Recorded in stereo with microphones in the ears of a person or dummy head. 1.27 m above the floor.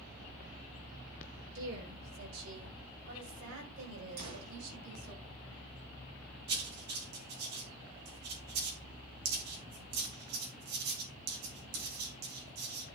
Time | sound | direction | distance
1.6 | a woman speaking | 75° right (ahead or behind) | 4 m
4.2 | a gunshot | 55° right (ahead or behind) | 2.5 m
6.5 | writing | 55° right (ahead or behind) | 2.5 m